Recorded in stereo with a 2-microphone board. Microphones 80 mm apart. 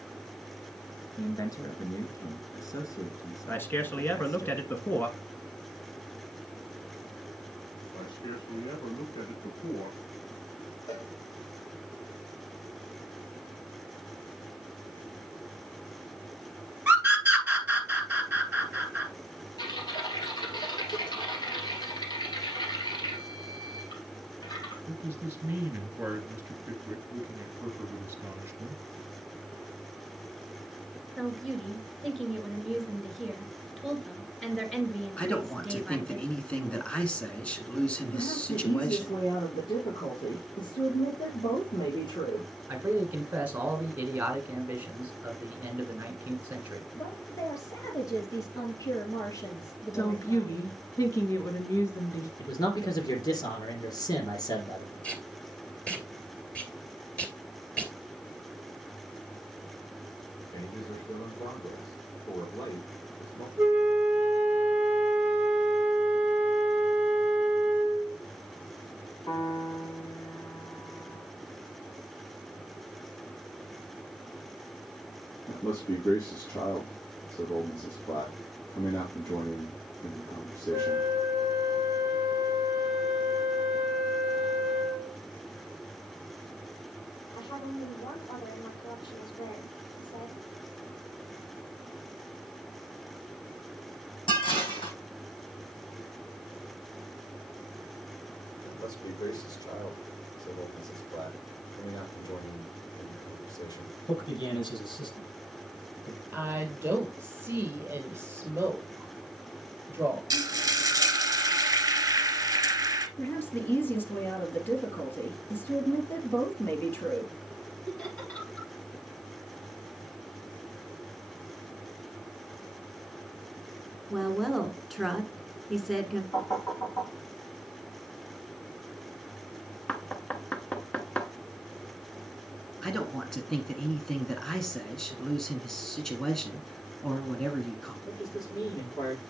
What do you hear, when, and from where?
1.2 s a man speaking: 45° left (ahead or behind), 1.7 m
3.5 s a man speaking: 25° left (ahead or behind), 1.4 m
7.9 s a man speaking: 65° left (ahead or behind), 6 m
10.9 s a cowbell: 45° left (ahead or behind), 4 m
16.9 s a scream: 20° right (ahead or behind), 2.5 m
19.6 s typing on a keyboard: 60° left (ahead or behind), 1.8 m
24.9 s a man speaking: 25° right (ahead or behind), 2.0 m
31.2 s a woman speaking: centre (ahead or behind), 1.9 m
35.2 s a man speaking: 15° left (ahead or behind), 1.5 m
38.1 s a woman speaking: 75° left (ahead or behind), 4.5 m
42.7 s a man speaking: 20° right (ahead or behind), 1.1 m
47.0 s a woman speaking: 40° left (ahead or behind), 3 m
49.9 s a woman speaking: 40° left (ahead or behind), 2 m
52.4 s a man speaking: 50° left (ahead or behind), 3 m
55.0 s tape being pulled: 10° left (ahead or behind), 2.5 m
60.5 s a man speaking: 40° left (ahead or behind), 3 m
63.6 s a flute: 20° right (ahead or behind), 1.5 m
69.3 s a piano: 45° left (ahead or behind), 6.5 m
75.5 s a man speaking: 30° left (ahead or behind), 3 m
80.7 s a flute: 60° left (ahead or behind), 3 m
87.3 s a woman speaking: 70° left (ahead or behind), 4.5 m
94.3 s dishes clattering: 80° left, 6 m
98.6 s a man speaking: 55° left (ahead or behind), 3.5 m
104.1 s a man speaking: 70° left (ahead or behind), 5 m
106.3 s a woman speaking: 25° right (ahead or behind), 3.5 m
110.3 s frying: 45° right (ahead or behind), 0.9 m
113.2 s a woman speaking: 25° left (ahead or behind), 2.5 m
117.9 s laughter: 15° left (ahead or behind), 3.5 m
124.1 s a woman speaking: centre (ahead or behind), 1.3 m
126.3 s knocking: 45° left (ahead or behind), 5 m
129.9 s knocking: 15° left (ahead or behind), 0.9 m
132.8 s a man speaking: 5° left (ahead or behind), 1.1 m
138.1 s a man speaking: 45° left (ahead or behind), 5.5 m